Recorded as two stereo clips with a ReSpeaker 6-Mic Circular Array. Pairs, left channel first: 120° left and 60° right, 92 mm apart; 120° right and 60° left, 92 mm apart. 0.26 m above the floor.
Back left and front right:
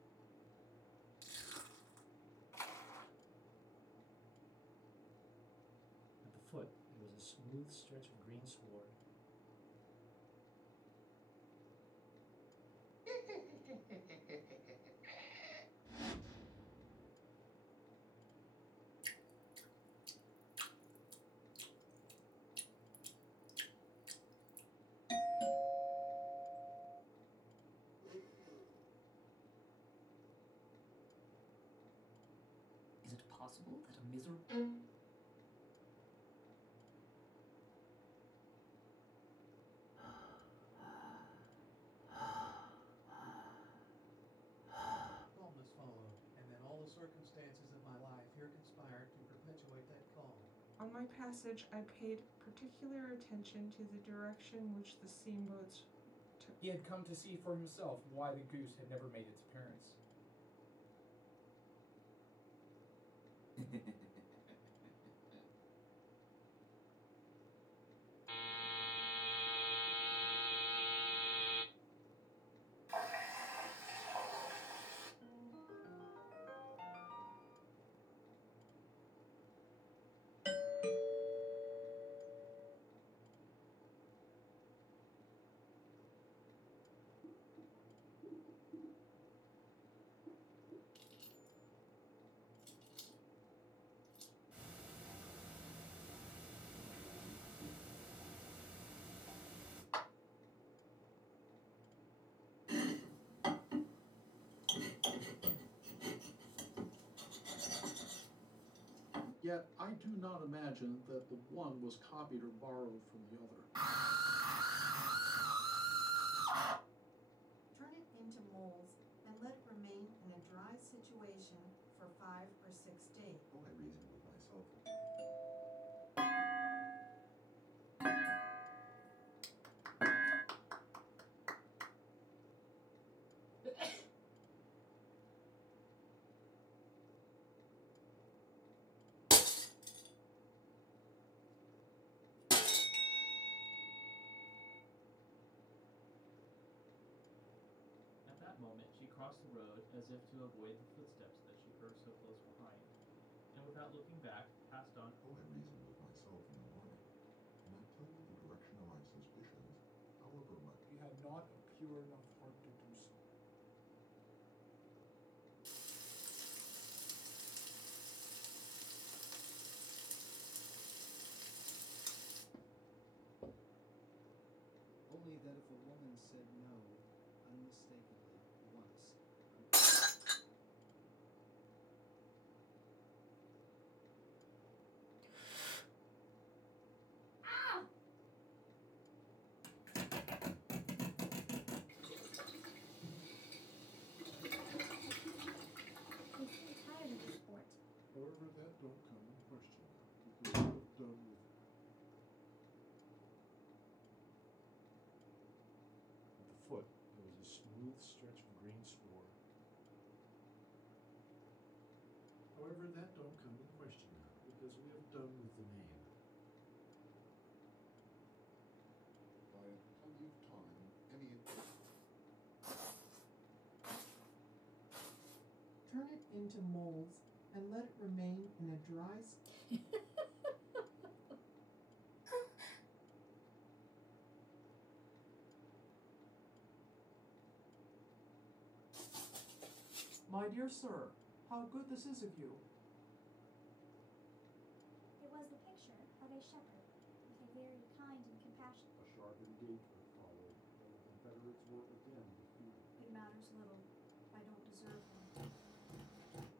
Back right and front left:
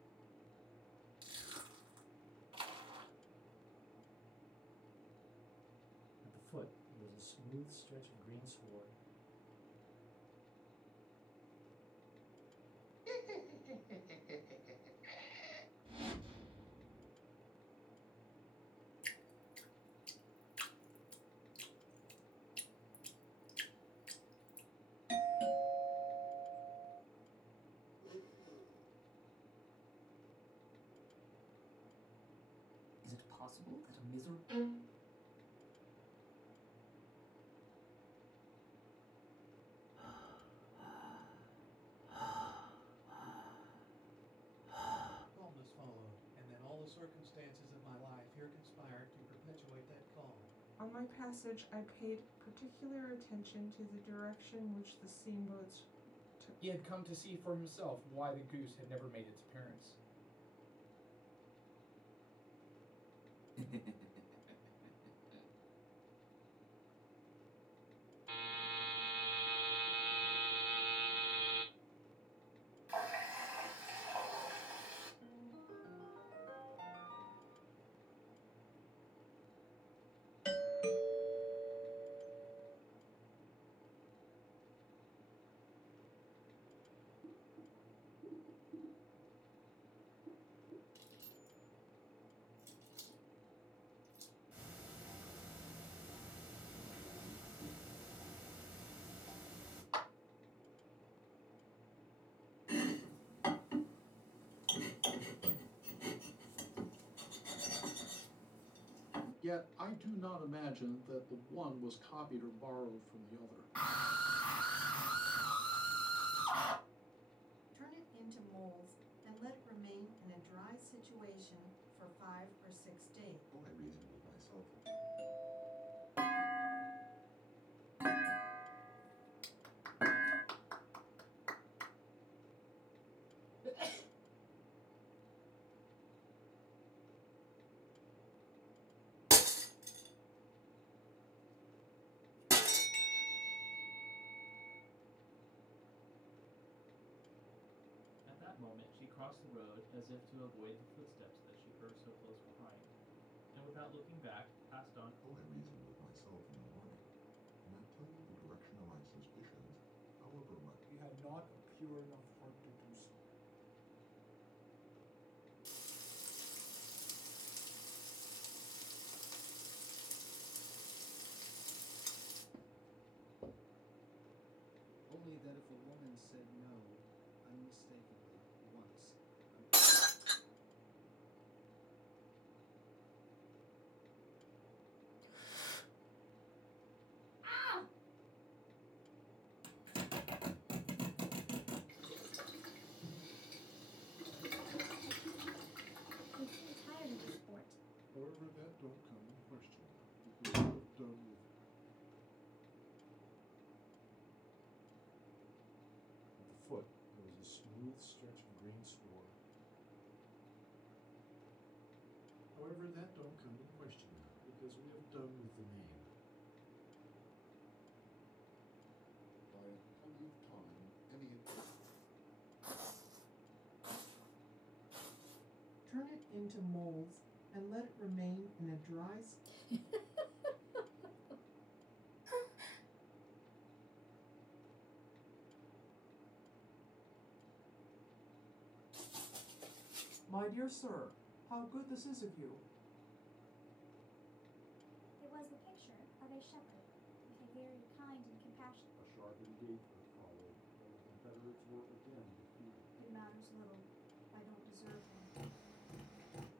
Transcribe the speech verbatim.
At the foot, there was a smooth stretch of green sward. Is it possible that a miserable... Calmness followed, and then all the circumstances of my life here conspired to perpetuate that calm. On my passage, I paid particular attention to the direction which the steamboats took. He had come to see for himself why the goose had never made its appearance. Yet I do not imagine that the one was copied or borrowed from the other. Turn it into molds and let it remain in a dry situation for five or six days. Oh, I reasoned with myself. At that moment, she crossed the road as if to avoid the footsteps that she heard so close behind, and without looking back, passed on. Oh, I reasoned with myself in the morning, and I tell you the direction of my suspicions, however much. He had not a pure enough heart to do so. Only that if a woman said no, unmistakably, once. Ah! I'm getting tired of this sport. However, that don't come in question now, because I've done with it. At the foot, there was a smooth stretch of green sward. However, that don't come in question now, because we have done with the name. By plenty of time, any... Turn it into molds and let it remain in a dry... My dear sir, how good this is of you. It was the picture of a shepherd, with a very kind and compassionate. A sharp indeed that followed, but the Confederates were again defeated. It matters little. I don't deserve one.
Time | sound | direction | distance
1.2 | crushing | 60° left | 1.8 m
2.5 | a splash | 65° left | 0.5 m
6.2 | a man speaking | 135° right | 1.3 m
13.1 | laughter | 70° right | 1.0 m
15.8 | a whoosh | 60° left | 2 m
19.0 | dripping | 40° right | 0.7 m
25.1 | a doorbell | 120° left | 2.0 m
28.0 | a blender | 85° right | 1.1 m
33.0 | a man speaking | 30° left | 1.2 m
34.5 | a violin | 85° left | 2.5 m
40.0 | breathing | 75° left | 2 m
45.4 | a man speaking | 65° left | 2.5 m
50.8 | a woman speaking | 150° right | 1.1 m
56.6 | a man speaking | 115° left | 1.2 m
63.6 | laughter | 90° left | 1.7 m
68.3 | a buzzer | 80° left | 1.7 m
72.9 | a running tap | 5° right | 0.9 m
75.2 | a ringtone | 45° left | 1.9 m
80.5 | a doorbell | 55° right | 1.5 m
87.2 | boiling | 75° left | 2 m
91.0 | keys jangling | 45° left | 0.8 m
94.5 | ticking | 5° left | 1.0 m
99.9 | a clap | 60° left | 1.7 m
102.7 | chopping | 60° right | 1.2 m
109.4 | a man speaking | 25° right | 1.6 m
113.8 | a scream | 50° right | 1.9 m
117.7 | a woman speaking | 65° left | 2.5 m
123.5 | a man speaking | 20° right | 1.5 m
124.8 | a doorbell | 95° left | 2.0 m
126.2 | a clunk | 5° left | 0.6 m
129.4 | a clap | 75° right | 1.2 m
133.6 | a sneeze | 10° left | 1.1 m
139.3 | breaking glass | 110° left | 0.6 m
142.7 | a bell | 55° right | 1.6 m
148.3 | a man speaking | 95° left | 2.5 m
155.2 | a man speaking | 90° left | 2 m
160.9 | a man speaking | 70° left | 1.2 m
165.7 | frying | 80° right | 1.0 m
172.5 | footsteps | 80° left | 0.9 m
175.1 | a man speaking | 80° left | 2.5 m
179.7 | breaking glass | 65° left | 1.1 m
185.2 | breathing | 80° right | 0.5 m
187.4 | a shout | 85° left | 1.7 m
189.6 | a zipper | 70° left | 1.4 m
191.9 | boiling | 110° left | 1.3 m
196.4 | a woman speaking | 140° left | 1.5 m
198.1 | a man speaking | 115° left | 2.0 m
200.4 | a door slam | 145° left | 1.0 m
206.4 | a man speaking | 100° right | 1.2 m
212.6 | a man speaking | 60° left | 2.5 m
219.5 | a man speaking | 95° right | 1.3 m
221.5 | footsteps | 80° right | 0.9 m
225.9 | a woman speaking | 130° left | 1.4 m
229.4 | a giggle | 80° right | 1.3 m
232.3 | a gasp | 100° left | 1.0 m
238.9 | running footsteps | 70° left | 2 m
240.3 | a woman speaking | 100° right | 1.4 m
245.2 | a woman speaking | 55° right | 1.9 m
248.9 | a man speaking | 115° left | 2 m
253.0 | a woman speaking | 30° left | 1.6 m
254.9 | tapping | 20° right | 1.4 m